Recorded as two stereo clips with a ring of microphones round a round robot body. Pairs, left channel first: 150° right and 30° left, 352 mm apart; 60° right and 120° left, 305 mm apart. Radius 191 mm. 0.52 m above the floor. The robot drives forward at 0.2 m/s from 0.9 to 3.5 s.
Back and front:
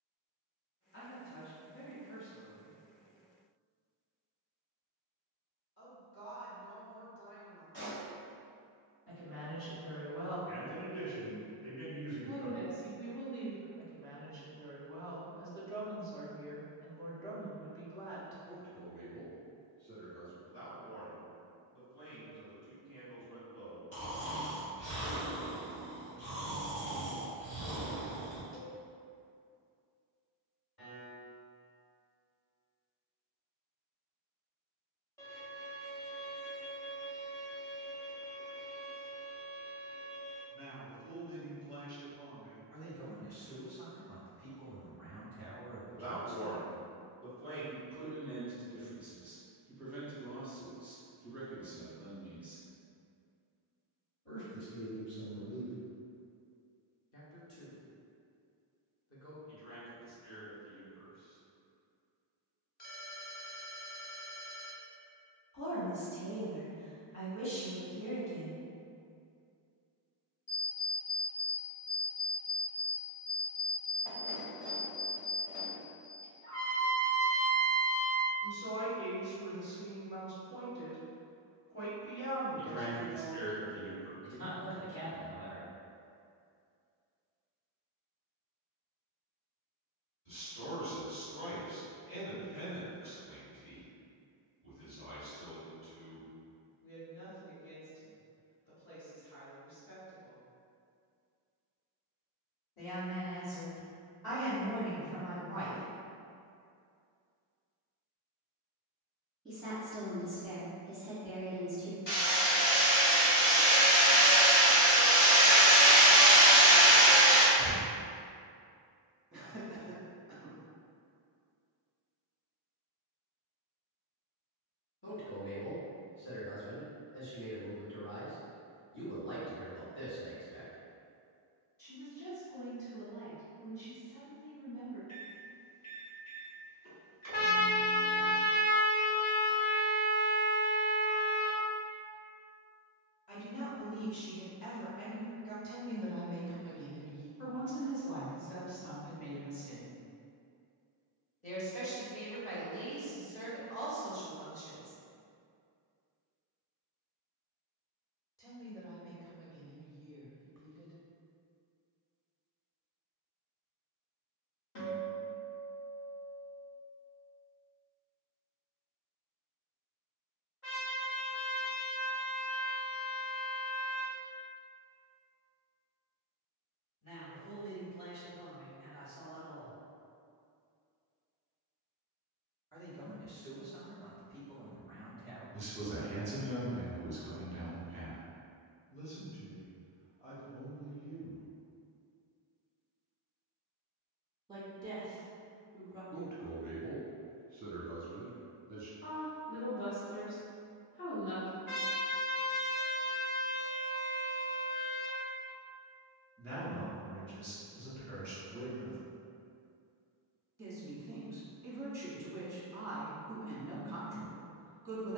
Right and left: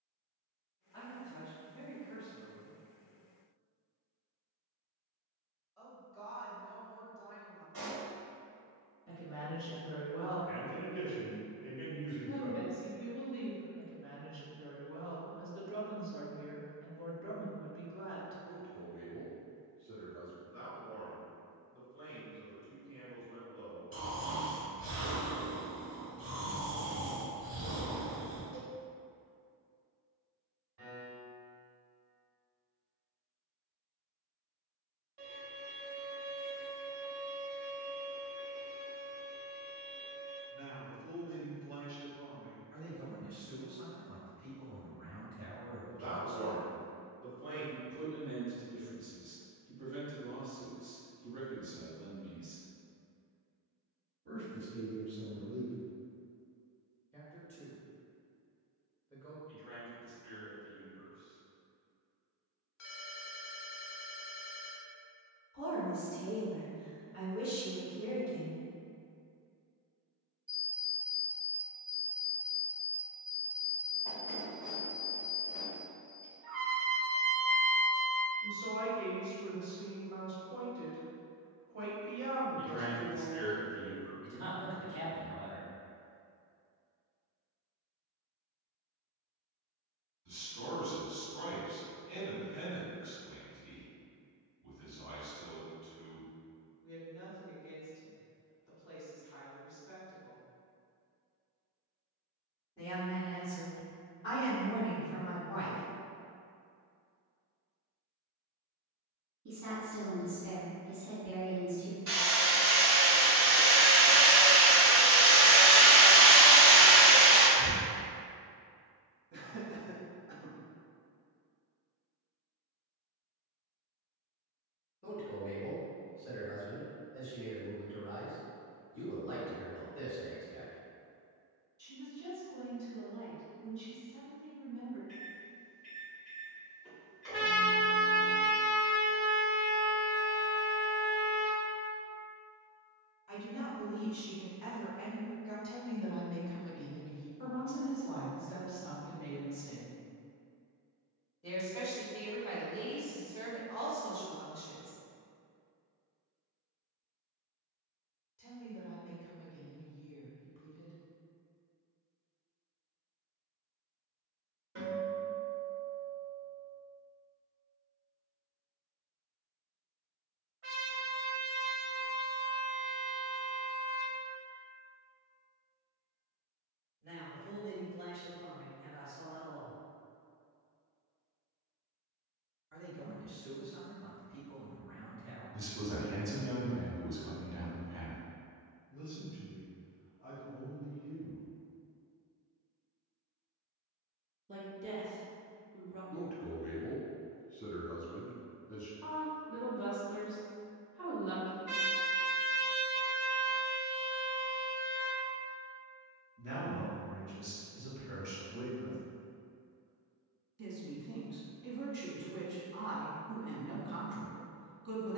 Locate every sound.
0.9 s a man speaking: 125° right, 0.7 m; by 2.8 s 155° right, 0.9 m
5.8 s a woman speaking: 150° right, 1.1 m
7.7 s a pop: 160° left, 1.5 m
9.1 s a woman speaking: 120° right, 1.6 m
10.5 s a man speaking: 160° right, 1.2 m
12.2 s a woman speaking: 75° right, 0.6 m
13.8 s a woman speaking: 135° left, 0.9 m
18.4 s a man speaking: 125° left, 1.6 m
20.5 s a man speaking: 125° right, 1.5 m
23.9 s snoring: straight behind, 1.9 m
28.5 s a cowbell: 160° left, 0.6 m
30.8 s a piano: 170° left, 1.9 m
35.2 s a violin: 140° left, 0.6 m
40.5 s a man speaking: 145° left, 0.8 m
42.7 s a man speaking: straight behind, 1.9 m
45.9 s a man speaking: 140° left, 1.2 m
47.7 s a man speaking: 110° left, 0.7 m
54.2 s a man speaking: 160° left, 2.0 m
57.1 s a man speaking: 140° right, 0.8 m
59.5 s a man speaking: 170° right, 1.2 m
62.8 s a ringtone: 90° right, 0.6 m
65.5 s a woman speaking: 90° right, 1.0 m
70.5 s an alarm clock: 155° right, 1.0 m
76.4 s a trumpet: 170° right, 1.5 m
78.4 s a woman speaking: 160° left, 1.0 m
82.6 s a man speaking: 145° right, 0.8 m
84.2 s a man speaking: 135° right, 1.5 m
90.2 s a man speaking: 160° left, 1.8 m
96.8 s a woman speaking: 120° right, 1.4 m
102.8 s a woman speaking: 140° right, 1.2 m
109.5 s a woman speaking: 120° left, 0.9 m
112.1 s hammering: 175° left, 1.1 m
117.6 s tearing paper: 175° right, 0.7 m
119.3 s laughter: 115° left, 0.7 m
125.0 s a man speaking: 110° right, 1.2 m
131.8 s a woman speaking: 170° right, 2.0 m
135.1 s a microwave: 150° right, 0.8 m
137.3 s a trumpet: 125° right, 0.5 m
143.3 s a woman speaking: 100° right, 0.8 m
145.6 s a woman speaking: straight ahead, 0.7 m
147.4 s a woman speaking: 125° right, 1.4 m
151.4 s a woman speaking: 105° right, 0.9 m
158.4 s a woman speaking: 80° right, 0.7 m
164.8 s a guitar: straight behind, 0.9 m
170.6 s a trumpet: 165° left, 1.8 m
177.0 s a man speaking: 175° right, 1.6 m
182.7 s a man speaking: 135° left, 1.3 m
185.5 s a man speaking: 60° left, 0.6 m
188.9 s a man speaking: 95° right, 0.7 m
194.5 s a woman speaking: 95° left, 1.1 m
196.1 s a man speaking: 15° right, 0.9 m
199.0 s a woman speaking: 155° right, 0.8 m
201.7 s a trumpet: 130° left, 0.9 m
206.4 s a man speaking: 130° left, 1.2 m
210.6 s a woman speaking: 105° left, 0.8 m